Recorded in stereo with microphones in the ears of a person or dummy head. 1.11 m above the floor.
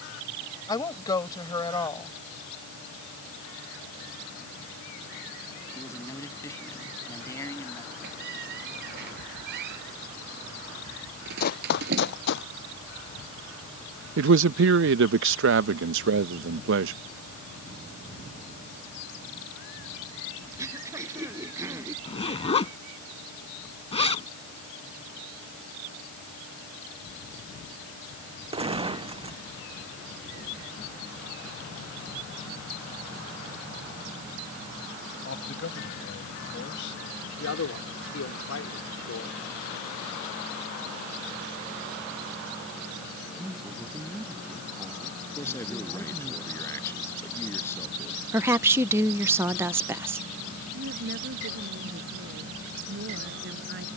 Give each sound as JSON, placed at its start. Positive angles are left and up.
{"t": 0.7, "sound": "a woman speaking", "side_deg": 25}
{"t": 5.8, "sound": "a man speaking", "side_deg": 20}
{"t": 8.0, "sound": "a squeak", "side_deg": -60}
{"t": 11.4, "sound": "running footsteps", "side_deg": 55}
{"t": 14.2, "sound": "a man speaking", "side_deg": -70}
{"t": 20.5, "sound": "throat clearing", "side_deg": -15}
{"t": 22.1, "sound": "a zipper", "side_deg": 30}
{"t": 28.5, "sound": "a gunshot", "side_deg": -30}
{"t": 35.2, "sound": "a man speaking", "side_deg": 70}
{"t": 37.4, "sound": "a man speaking", "side_deg": 85}
{"t": 43.4, "sound": "a man speaking", "side_deg": -5}
{"t": 45.3, "sound": "a man speaking", "side_deg": 20}
{"t": 48.3, "sound": "a woman speaking", "side_deg": -15}
{"t": 50.7, "sound": "a woman speaking", "side_deg": -65}